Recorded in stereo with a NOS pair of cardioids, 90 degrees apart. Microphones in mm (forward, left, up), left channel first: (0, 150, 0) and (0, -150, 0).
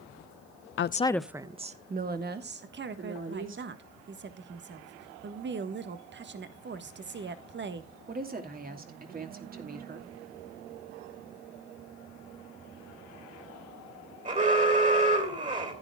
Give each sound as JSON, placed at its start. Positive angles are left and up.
{"t": 0.8, "sound": "a woman speaking", "azimuth_deg": 45, "distance_m": 0.5}
{"t": 2.6, "sound": "a woman speaking", "azimuth_deg": -35, "distance_m": 1.5}
{"t": 8.1, "sound": "a woman speaking", "azimuth_deg": -30, "distance_m": 2.5}
{"t": 14.2, "sound": "an alarm", "azimuth_deg": -25, "distance_m": 3.5}